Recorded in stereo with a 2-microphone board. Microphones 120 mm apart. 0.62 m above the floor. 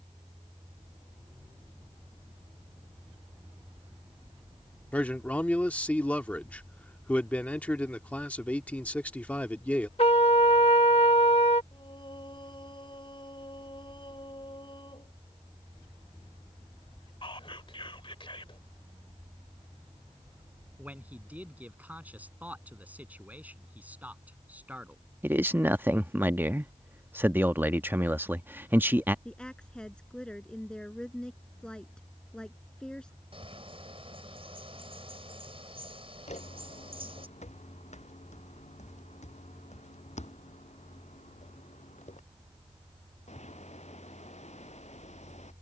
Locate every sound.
4.9 s a man speaking: 10° left (ahead or behind)
10.0 s a trumpet: 55° left (ahead or behind)
11.7 s singing: 40° left (ahead or behind)
17.2 s whispering: 45° left (ahead or behind)
20.8 s a man speaking: 15° right (ahead or behind)
25.2 s a man speaking: 20° right (ahead or behind)
29.2 s a woman speaking: 5° left (ahead or behind)
33.3 s a bird: 50° right (ahead or behind)
36.3 s footsteps: 70° left (ahead or behind); by 42.2 s 75° left (ahead or behind)
43.3 s a bird: 70° left (ahead or behind)